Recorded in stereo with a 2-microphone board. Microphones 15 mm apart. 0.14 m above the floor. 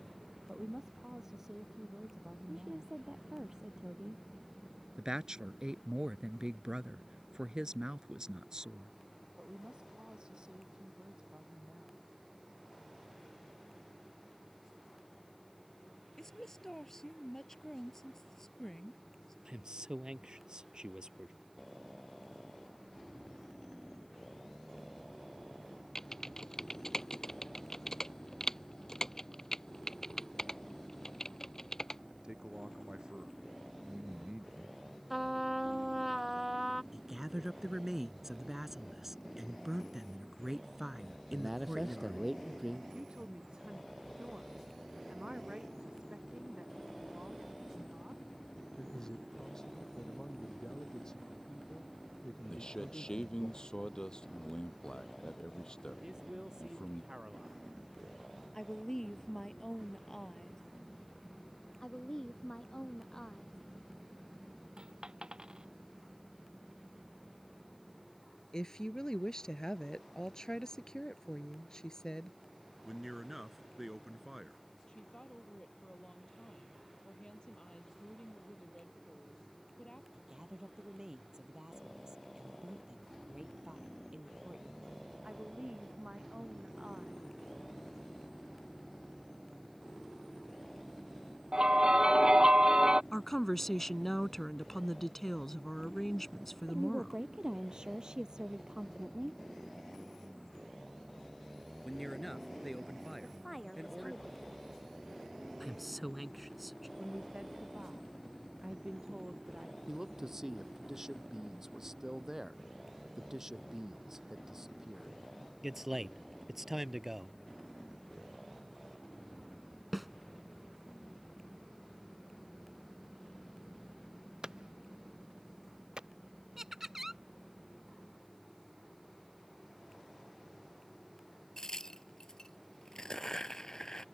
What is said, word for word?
But we must pause to say a few words about him. You should have said that first, said Toby. The bachelor ate more than Big Brother, for his mouth was not sore. But we must pause to say a few words about him now. Is Miss Darcy much grown since the spring? I'm so anxious, she whispered. Take a walk on my fur. Mm-hmm. He gathered up the remains of the basilisk and burnt them in a great fire in the courtyard. Manifest of latent dream. You told me it's kind of a storm. Am I right in suspecting that it belongs to the dog? Is it possible that among the delegates and people, they shed shavings, sawdust, and lampblack at every step? His will seemed from paralyzed. I believe my own eyes. I believe my own eyes. If you really wish to have it, I'll try to secure it for you, she said. When near enough, they opened fire. She thought over it for a long time, her handsome eyes brooding over the red coals. But after gathered up the remains of the basilisk and burnt them in a great fire in the courtyard. I believe my own eyes. Our conversation now turned upon the details of our arrangements for the morrow. We will break it, I am sure, she asserted confidently. When near enough, they opened fire. Fire in order. I am so anxious. When we said goodbye, I had been told that I... He looked to see if the dish of beans was still there. The dish of beans had disappeared. It's late. It's time to go.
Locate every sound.
0.5 s a woman speaking: 30° right (ahead or behind)
2.5 s a woman speaking: 50° right (ahead or behind)
5.0 s a woman speaking: 50° right (ahead or behind)
9.4 s a woman speaking: 70° right (ahead or behind)
16.2 s a woman speaking: 30° left (ahead or behind)
19.4 s a man speaking: 60° right (ahead or behind)
25.9 s typing on a keyboard: 35° left (ahead or behind)
32.2 s a man speaking: 60° right (ahead or behind)
35.1 s a trumpet: 5° right (ahead or behind)
36.9 s a woman speaking: 20° right (ahead or behind)
41.3 s a man speaking: 10° right (ahead or behind)
42.9 s a woman speaking: 85° right
48.8 s a man speaking: 40° left (ahead or behind)
52.5 s a man speaking: 60° left (ahead or behind)
56.0 s a man speaking: 50° right (ahead or behind)
58.5 s a woman speaking: 30° left (ahead or behind)
61.8 s a woman speaking: 45° left (ahead or behind)
64.8 s a dropped coin: 75° right (ahead or behind)
68.5 s a woman speaking: 45° left (ahead or behind)
72.8 s a man speaking: 10° right (ahead or behind)
74.9 s a woman speaking: 60° left (ahead or behind)
80.1 s a woman speaking: 45° right (ahead or behind)
85.2 s a woman speaking: 80° right
91.5 s a bell: 70° right (ahead or behind)
93.1 s a woman speaking: 20° left (ahead or behind)
96.7 s a woman speaking: 60° right (ahead or behind)
101.8 s a man speaking: 5° left (ahead or behind)
103.2 s a woman speaking: centre (ahead or behind)
105.6 s a man speaking: centre (ahead or behind)
107.0 s a woman speaking: 65° right (ahead or behind)
109.9 s a man speaking: 30° right (ahead or behind)
115.6 s a man speaking: 20° right (ahead or behind)
119.9 s a snare drum: centre (ahead or behind)
124.4 s hammering: 60° right (ahead or behind)
126.6 s laughter: 30° right (ahead or behind)
131.6 s a crack: 45° left (ahead or behind)